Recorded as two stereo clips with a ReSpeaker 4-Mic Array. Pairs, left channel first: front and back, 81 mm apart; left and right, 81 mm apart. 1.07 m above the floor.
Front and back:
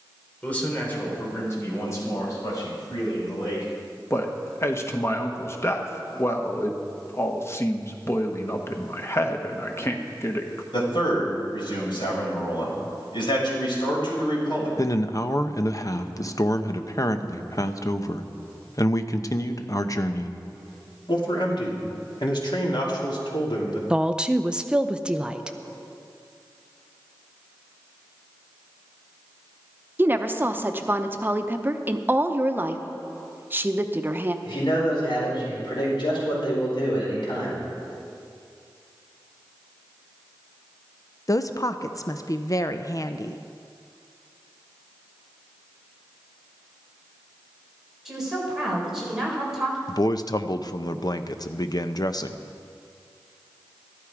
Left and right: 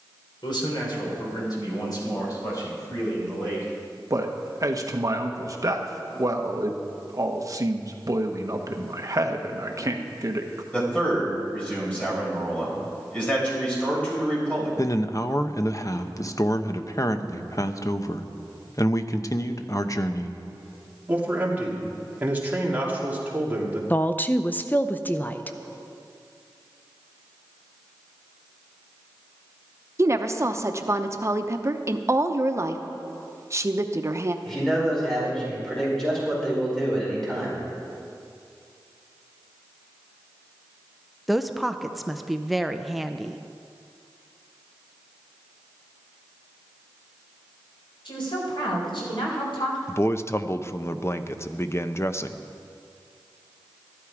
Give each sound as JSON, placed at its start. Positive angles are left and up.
{"t": 0.4, "sound": "a man speaking", "azimuth_deg": 75, "distance_m": 3.5}
{"t": 4.1, "sound": "a man speaking", "azimuth_deg": -50, "distance_m": 1.2}
{"t": 10.7, "sound": "a man speaking", "azimuth_deg": 15, "distance_m": 5.5}
{"t": 14.8, "sound": "a man speaking", "azimuth_deg": 45, "distance_m": 0.7}
{"t": 21.1, "sound": "a man speaking", "azimuth_deg": -20, "distance_m": 2.5}
{"t": 23.9, "sound": "a woman speaking", "azimuth_deg": 115, "distance_m": 0.5}
{"t": 30.0, "sound": "a woman speaking", "azimuth_deg": -125, "distance_m": 0.8}
{"t": 34.5, "sound": "a man speaking", "azimuth_deg": 5, "distance_m": 4.5}
{"t": 41.3, "sound": "a woman speaking", "azimuth_deg": 0, "distance_m": 0.5}
{"t": 48.0, "sound": "a woman speaking", "azimuth_deg": 95, "distance_m": 4.0}
{"t": 49.9, "sound": "a man speaking", "azimuth_deg": 35, "distance_m": 0.6}